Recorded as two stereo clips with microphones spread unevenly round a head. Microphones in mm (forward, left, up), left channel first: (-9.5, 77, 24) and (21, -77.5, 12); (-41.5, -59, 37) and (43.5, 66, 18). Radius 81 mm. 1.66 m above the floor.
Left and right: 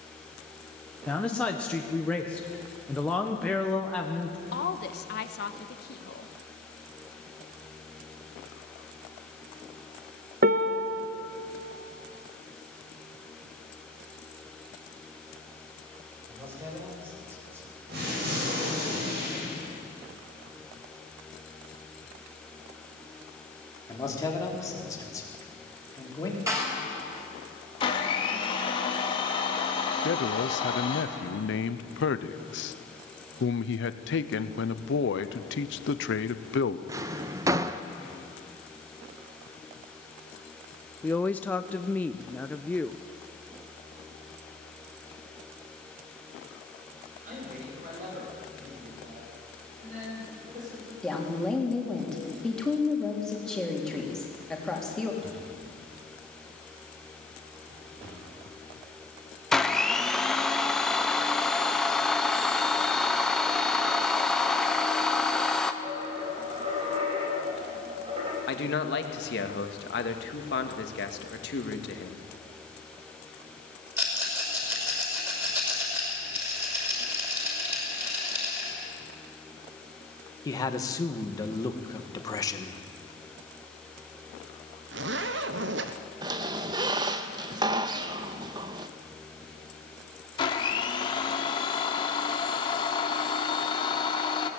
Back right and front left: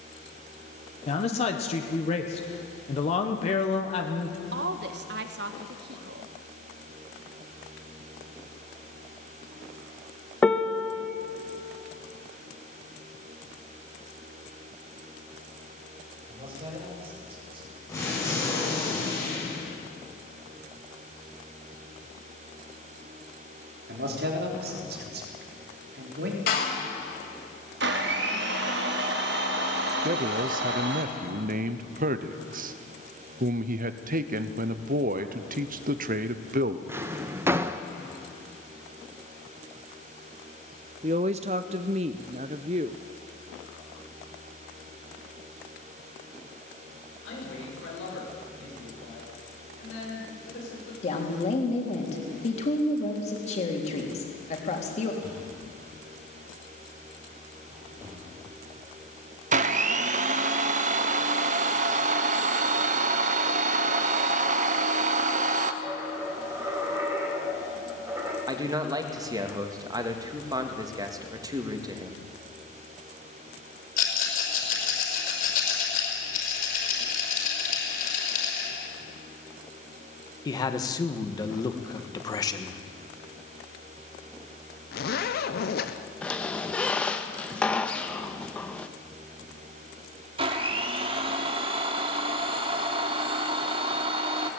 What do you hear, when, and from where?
1.1 s a man speaking: 175° right, 1.4 m
4.5 s a woman speaking: 75° left, 1.6 m
10.4 s a piano: 45° right, 1.3 m
16.3 s a man speaking: straight ahead, 7 m
17.9 s an explosion: 55° right, 8.5 m
23.9 s a man speaking: 30° left, 3.5 m
26.5 s a door slam: 150° right, 5 m
27.8 s a blender: 40° left, 2.5 m
30.0 s a man speaking: 90° left, 1.0 m
36.9 s a drawer: 20° right, 0.8 m
41.0 s a woman speaking: 35° left, 0.6 m
47.2 s a man speaking: 125° right, 9 m
51.0 s a woman speaking: 175° right, 3.5 m
55.2 s a cupboard door: 20° right, 6 m
59.5 s a blender: 15° left, 1.2 m
65.8 s a dropped coin: 20° right, 4.5 m
68.5 s a man speaking: 125° left, 2 m
74.0 s a rattle: 155° right, 6 m
80.5 s a man speaking: 170° left, 1.6 m
84.9 s a zipper: 95° right, 1.1 m
86.2 s a squeak: 80° right, 0.9 m
90.4 s a blender: 95° left, 1.3 m